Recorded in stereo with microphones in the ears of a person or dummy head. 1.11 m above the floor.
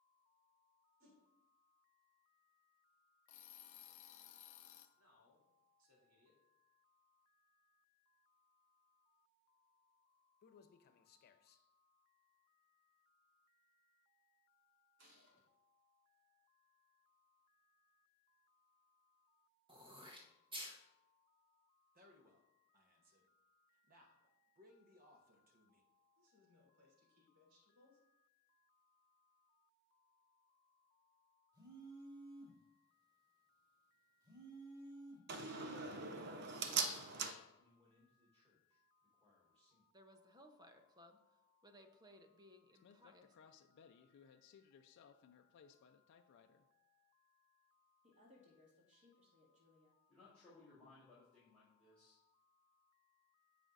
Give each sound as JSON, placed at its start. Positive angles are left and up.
{"t": 1.0, "sound": "a whoosh", "side_deg": -75, "distance_m": 3.0}
{"t": 3.3, "sound": "an alarm clock", "side_deg": 40, "distance_m": 0.8}
{"t": 5.0, "sound": "a man speaking", "side_deg": -75, "distance_m": 2.5}
{"t": 10.4, "sound": "a man speaking", "side_deg": 50, "distance_m": 0.9}
{"t": 15.0, "sound": "a gunshot", "side_deg": -70, "distance_m": 3.5}
{"t": 19.7, "sound": "throat clearing", "side_deg": -20, "distance_m": 0.8}
{"t": 21.9, "sound": "a man speaking", "side_deg": -45, "distance_m": 1.0}
{"t": 26.2, "sound": "a woman speaking", "side_deg": -85, "distance_m": 3.0}
{"t": 31.5, "sound": "a phone buzzing", "side_deg": -15, "distance_m": 2.5}
{"t": 35.3, "sound": "a door slam", "side_deg": -60, "distance_m": 0.7}
{"t": 37.6, "sound": "a man speaking", "side_deg": -30, "distance_m": 3.5}
{"t": 39.9, "sound": "a woman speaking", "side_deg": -20, "distance_m": 0.9}
{"t": 42.8, "sound": "a man speaking", "side_deg": 60, "distance_m": 0.6}
{"t": 48.0, "sound": "a woman speaking", "side_deg": -40, "distance_m": 2.0}
{"t": 50.1, "sound": "a man speaking", "side_deg": 5, "distance_m": 4.0}